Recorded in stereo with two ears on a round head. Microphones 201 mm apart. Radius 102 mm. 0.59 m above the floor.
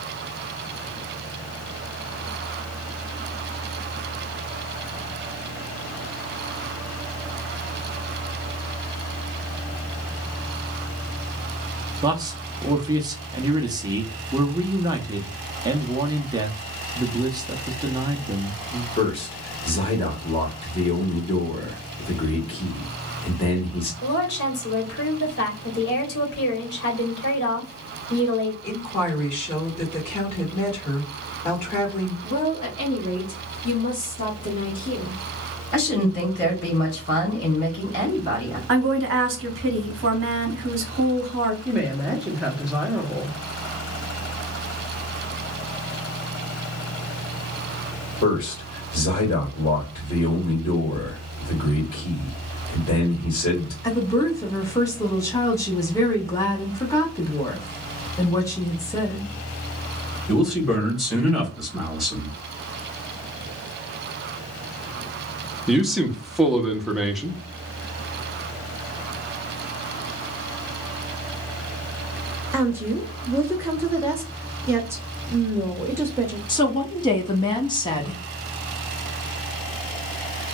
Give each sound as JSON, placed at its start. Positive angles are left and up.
{"t": 12.0, "sound": "a man speaking", "side_deg": -15, "distance_m": 0.6}
{"t": 19.0, "sound": "a man speaking", "side_deg": 25, "distance_m": 1.2}
{"t": 24.0, "sound": "a woman speaking", "side_deg": 45, "distance_m": 1.7}
{"t": 28.6, "sound": "a woman speaking", "side_deg": 25, "distance_m": 1.9}
{"t": 32.2, "sound": "a woman speaking", "side_deg": 20, "distance_m": 1.5}
{"t": 35.7, "sound": "a woman speaking", "side_deg": 50, "distance_m": 2.0}
{"t": 38.7, "sound": "a woman speaking", "side_deg": -55, "distance_m": 1.0}
{"t": 41.6, "sound": "a woman speaking", "side_deg": -5, "distance_m": 1.1}
{"t": 48.2, "sound": "a man speaking", "side_deg": 35, "distance_m": 1.8}
{"t": 53.8, "sound": "a woman speaking", "side_deg": 15, "distance_m": 0.9}
{"t": 60.3, "sound": "a man speaking", "side_deg": 0, "distance_m": 1.6}
{"t": 65.7, "sound": "a man speaking", "side_deg": 0, "distance_m": 0.7}
{"t": 72.5, "sound": "a woman speaking", "side_deg": -10, "distance_m": 0.7}
{"t": 76.5, "sound": "a woman speaking", "side_deg": 20, "distance_m": 0.8}